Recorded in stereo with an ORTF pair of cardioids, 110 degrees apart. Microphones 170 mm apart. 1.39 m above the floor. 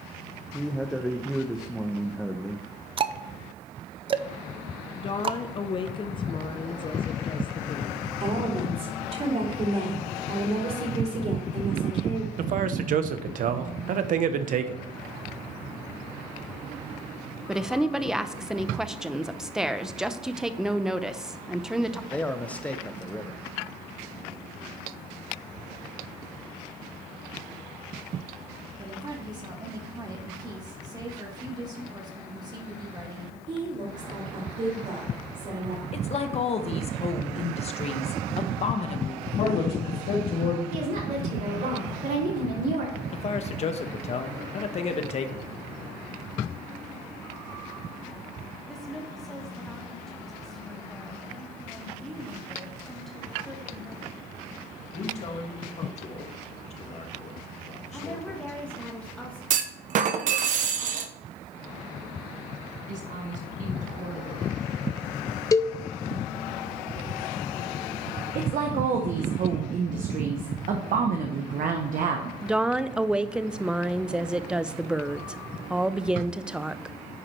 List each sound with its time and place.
0.5 s a man speaking: straight ahead, 0.8 m
3.0 s ticking: 35° right, 0.7 m
5.0 s a woman speaking: 35° left, 0.7 m
8.2 s a woman speaking: 40° right, 3.5 m
12.4 s a man speaking: 55° right, 1.0 m
17.5 s a woman speaking: 5° right, 0.8 m
22.1 s a man speaking: 10° left, 0.9 m
28.8 s a woman speaking: 25° right, 2 m
33.5 s a woman speaking: 50° right, 3 m
35.9 s a woman speaking: 40° left, 1.3 m
39.4 s a man speaking: 65° left, 2.5 m
40.7 s a woman speaking: 65° right, 4 m
43.1 s a man speaking: 45° left, 1.1 m
48.7 s a woman speaking: 5° left, 3 m
54.9 s a man speaking: 45° left, 2 m
57.9 s a woman speaking: 10° left, 1.6 m
59.5 s a clunk: 50° right, 1.0 m
62.9 s a woman speaking: 60° right, 5.5 m
65.5 s a cowbell: 20° left, 0.7 m
68.3 s a woman speaking: 55° right, 1.2 m
72.4 s a woman speaking: 5° right, 0.5 m